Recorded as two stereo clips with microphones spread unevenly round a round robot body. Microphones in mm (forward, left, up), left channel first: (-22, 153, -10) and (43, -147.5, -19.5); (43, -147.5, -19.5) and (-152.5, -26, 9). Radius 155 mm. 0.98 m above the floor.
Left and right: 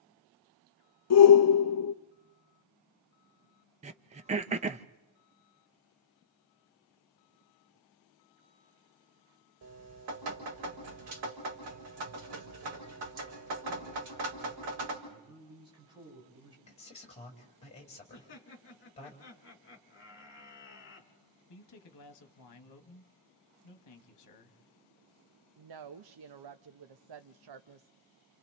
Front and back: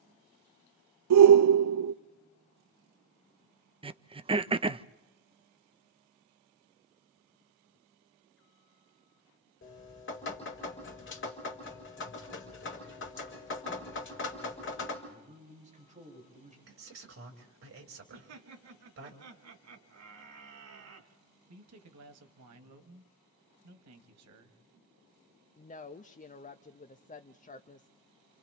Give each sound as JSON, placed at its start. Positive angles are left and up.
{"t": 1.1, "sound": "a shout", "azimuth_deg": 145, "distance_m": 0.6}
{"t": 3.8, "sound": "throat clearing", "azimuth_deg": -140, "distance_m": 0.7}
{"t": 9.6, "sound": "dripping", "azimuth_deg": -65, "distance_m": 4.0}
{"t": 15.1, "sound": "a man speaking", "azimuth_deg": -155, "distance_m": 5.5}
{"t": 16.7, "sound": "a man speaking", "azimuth_deg": 175, "distance_m": 4.5}
{"t": 18.1, "sound": "laughter", "azimuth_deg": 155, "distance_m": 3.5}
{"t": 21.5, "sound": "a man speaking", "azimuth_deg": 130, "distance_m": 1.7}
{"t": 25.6, "sound": "a woman speaking", "azimuth_deg": -85, "distance_m": 0.8}